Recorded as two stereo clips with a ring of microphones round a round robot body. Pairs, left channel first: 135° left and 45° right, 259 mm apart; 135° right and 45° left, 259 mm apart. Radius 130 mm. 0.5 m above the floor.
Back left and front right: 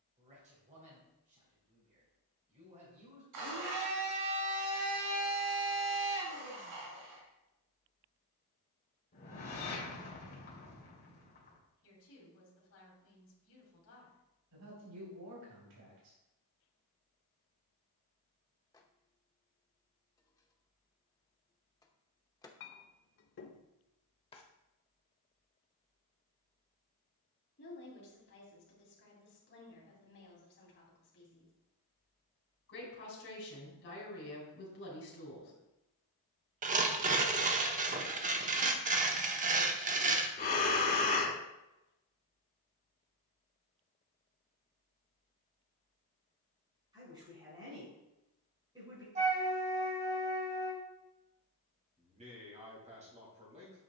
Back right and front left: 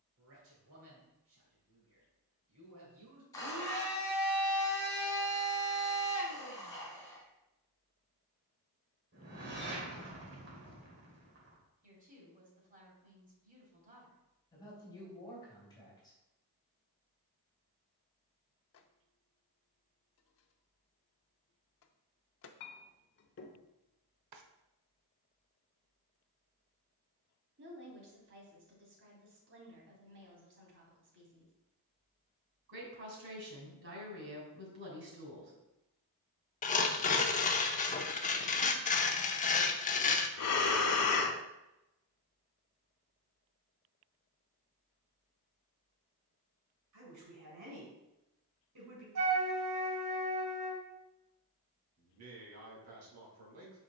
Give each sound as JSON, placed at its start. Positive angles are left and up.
{"t": 0.2, "sound": "a man speaking", "azimuth_deg": 15, "distance_m": 3.0}
{"t": 3.3, "sound": "a blender", "azimuth_deg": -60, "distance_m": 3.0}
{"t": 9.1, "sound": "a whoosh", "azimuth_deg": 85, "distance_m": 2.5}
{"t": 11.8, "sound": "a woman speaking", "azimuth_deg": 100, "distance_m": 3.0}
{"t": 14.5, "sound": "a man speaking", "azimuth_deg": -60, "distance_m": 3.0}
{"t": 18.7, "sound": "a microwave", "azimuth_deg": -150, "distance_m": 0.7}
{"t": 22.6, "sound": "a clink", "azimuth_deg": 180, "distance_m": 0.8}
{"t": 24.3, "sound": "a drawer", "azimuth_deg": 65, "distance_m": 1.0}
{"t": 27.6, "sound": "a woman speaking", "azimuth_deg": 90, "distance_m": 3.0}
{"t": 32.7, "sound": "a woman speaking", "azimuth_deg": 90, "distance_m": 3.5}
{"t": 36.6, "sound": "tearing paper", "azimuth_deg": -90, "distance_m": 0.7}
{"t": 40.4, "sound": "breathing", "azimuth_deg": -170, "distance_m": 1.0}
{"t": 46.9, "sound": "a woman speaking", "azimuth_deg": 30, "distance_m": 4.0}
{"t": 49.1, "sound": "a flute", "azimuth_deg": 15, "distance_m": 2.5}
{"t": 52.0, "sound": "a man speaking", "azimuth_deg": 20, "distance_m": 4.0}